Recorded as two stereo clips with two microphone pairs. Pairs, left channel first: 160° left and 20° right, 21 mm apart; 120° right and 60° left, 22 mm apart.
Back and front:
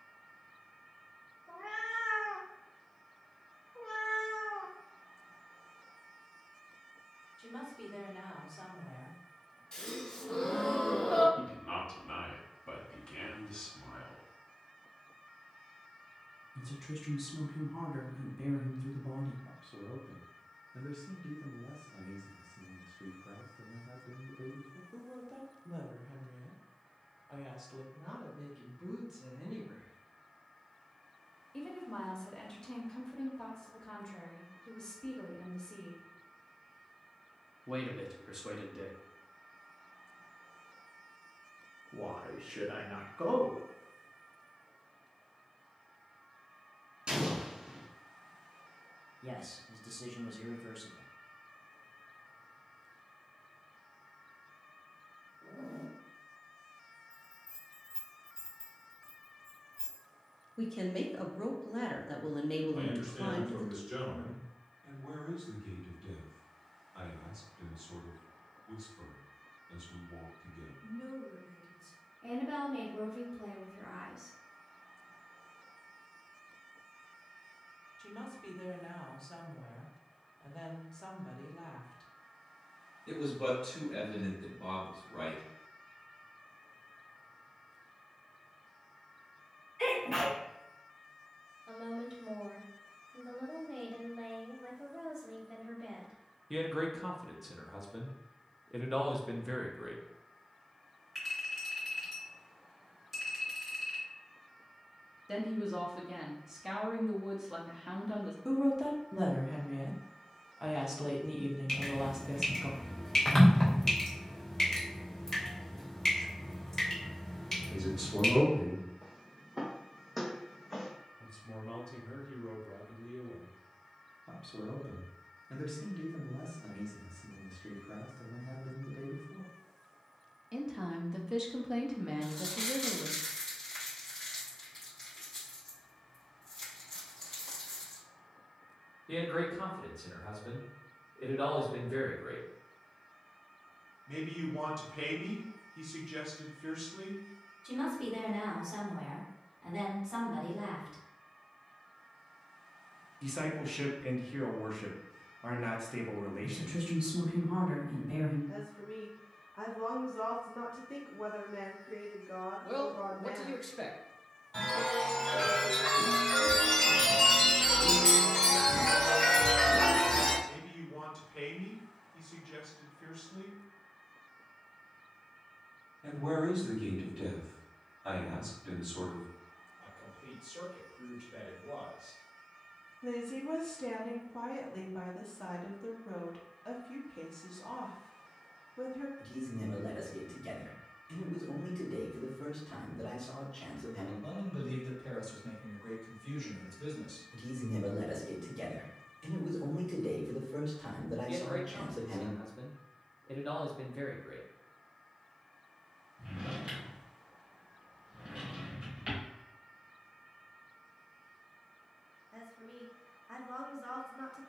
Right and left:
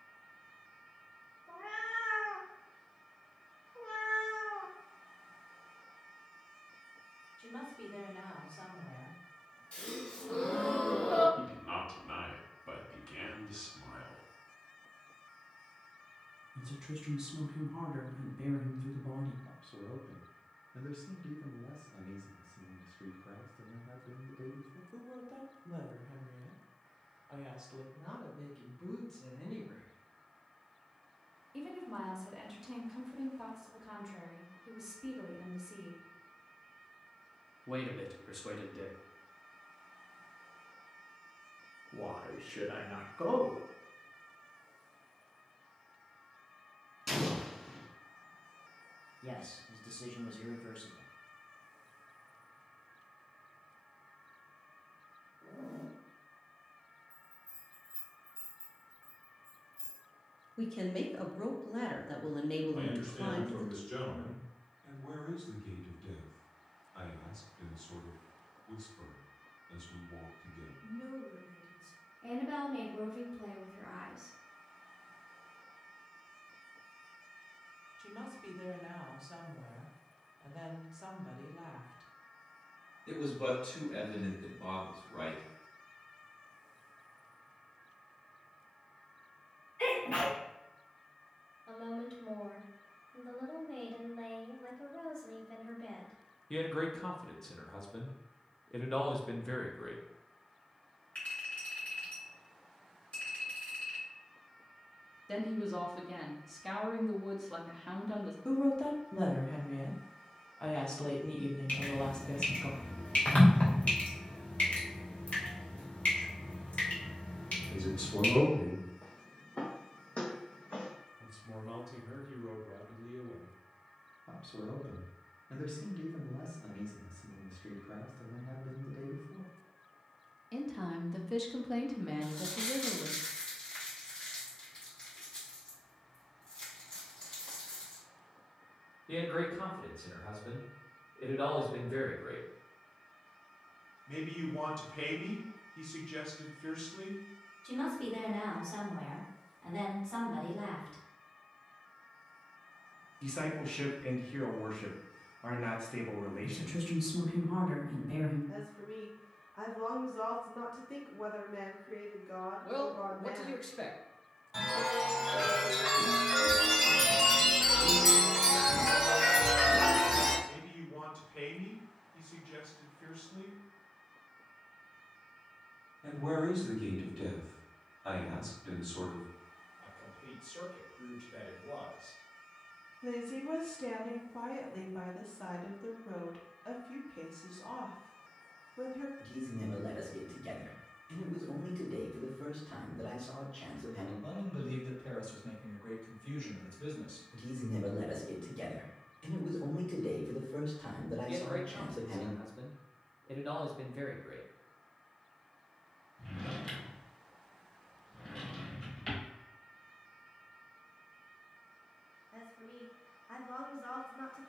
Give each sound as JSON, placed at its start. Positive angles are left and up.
{"t": 1.5, "sound": "a cat meowing", "azimuth_deg": -80, "distance_m": 1.7}
{"t": 7.4, "sound": "a woman speaking", "azimuth_deg": -115, "distance_m": 1.6}
{"t": 9.7, "sound": "a gasp", "azimuth_deg": -145, "distance_m": 0.8}
{"t": 11.4, "sound": "a man speaking", "azimuth_deg": -170, "distance_m": 1.3}
{"t": 16.6, "sound": "a woman speaking", "azimuth_deg": 70, "distance_m": 0.6}
{"t": 19.4, "sound": "a man speaking", "azimuth_deg": -115, "distance_m": 0.7}
{"t": 24.9, "sound": "a woman speaking", "azimuth_deg": 50, "distance_m": 0.7}
{"t": 27.9, "sound": "a woman speaking", "azimuth_deg": -70, "distance_m": 0.8}
{"t": 31.5, "sound": "a woman speaking", "azimuth_deg": 125, "distance_m": 0.9}
{"t": 37.7, "sound": "a man speaking", "azimuth_deg": -40, "distance_m": 0.7}
{"t": 41.9, "sound": "a man speaking", "azimuth_deg": -5, "distance_m": 0.6}
{"t": 47.1, "sound": "an explosion", "azimuth_deg": -35, "distance_m": 0.9}
{"t": 49.2, "sound": "a man speaking", "azimuth_deg": -110, "distance_m": 0.7}
{"t": 55.4, "sound": "a zipper", "azimuth_deg": -25, "distance_m": 0.8}
{"t": 57.1, "sound": "a bell", "azimuth_deg": -75, "distance_m": 1.6}
{"t": 60.6, "sound": "a woman speaking", "azimuth_deg": -155, "distance_m": 0.6}
{"t": 62.7, "sound": "a man speaking", "azimuth_deg": -80, "distance_m": 1.9}
{"t": 64.8, "sound": "a man speaking", "azimuth_deg": -60, "distance_m": 1.7}
{"t": 70.8, "sound": "a woman speaking", "azimuth_deg": -115, "distance_m": 1.4}
{"t": 72.2, "sound": "a woman speaking", "azimuth_deg": 15, "distance_m": 0.8}
{"t": 78.0, "sound": "a woman speaking", "azimuth_deg": 120, "distance_m": 0.7}
{"t": 83.1, "sound": "a man speaking", "azimuth_deg": -150, "distance_m": 1.5}
{"t": 89.8, "sound": "a sneeze", "azimuth_deg": -115, "distance_m": 1.7}
{"t": 91.7, "sound": "a woman speaking", "azimuth_deg": -75, "distance_m": 1.4}
{"t": 96.5, "sound": "a man speaking", "azimuth_deg": -90, "distance_m": 0.6}
{"t": 101.2, "sound": "a clink", "azimuth_deg": -100, "distance_m": 1.7}
{"t": 105.3, "sound": "a woman speaking", "azimuth_deg": -45, "distance_m": 0.8}
{"t": 108.5, "sound": "a woman speaking", "azimuth_deg": -80, "distance_m": 0.9}
{"t": 111.7, "sound": "dripping", "azimuth_deg": -130, "distance_m": 1.0}
{"t": 117.7, "sound": "a man speaking", "azimuth_deg": -110, "distance_m": 1.4}
{"t": 119.0, "sound": "footsteps", "azimuth_deg": -75, "distance_m": 1.1}
{"t": 121.2, "sound": "a man speaking", "azimuth_deg": 140, "distance_m": 1.1}
{"t": 124.3, "sound": "a man speaking", "azimuth_deg": -135, "distance_m": 1.1}
{"t": 130.5, "sound": "a woman speaking", "azimuth_deg": -40, "distance_m": 0.5}
{"t": 132.2, "sound": "crumpling", "azimuth_deg": -140, "distance_m": 1.4}
{"t": 139.1, "sound": "a man speaking", "azimuth_deg": -125, "distance_m": 1.7}
{"t": 144.1, "sound": "a man speaking", "azimuth_deg": -80, "distance_m": 1.1}
{"t": 147.6, "sound": "a woman speaking", "azimuth_deg": -80, "distance_m": 1.7}
{"t": 153.2, "sound": "a man speaking", "azimuth_deg": -115, "distance_m": 0.8}
{"t": 156.4, "sound": "a woman speaking", "azimuth_deg": -20, "distance_m": 1.4}
{"t": 158.5, "sound": "a woman speaking", "azimuth_deg": 175, "distance_m": 0.9}
{"t": 162.6, "sound": "a man speaking", "azimuth_deg": -140, "distance_m": 0.6}
{"t": 164.5, "sound": "a chime", "azimuth_deg": 135, "distance_m": 1.5}
{"t": 170.4, "sound": "a man speaking", "azimuth_deg": -135, "distance_m": 1.5}
{"t": 176.0, "sound": "a man speaking", "azimuth_deg": -40, "distance_m": 1.5}
{"t": 179.8, "sound": "a man speaking", "azimuth_deg": -55, "distance_m": 1.2}
{"t": 183.0, "sound": "a woman speaking", "azimuth_deg": -155, "distance_m": 0.8}
{"t": 189.2, "sound": "a man speaking", "azimuth_deg": -140, "distance_m": 1.4}
{"t": 194.2, "sound": "a man speaking", "azimuth_deg": -110, "distance_m": 1.9}
{"t": 197.3, "sound": "a man speaking", "azimuth_deg": -90, "distance_m": 1.8}
{"t": 201.3, "sound": "a man speaking", "azimuth_deg": 130, "distance_m": 0.6}
{"t": 206.2, "sound": "a drawer", "azimuth_deg": -55, "distance_m": 1.3}
{"t": 212.3, "sound": "a woman speaking", "azimuth_deg": -95, "distance_m": 0.7}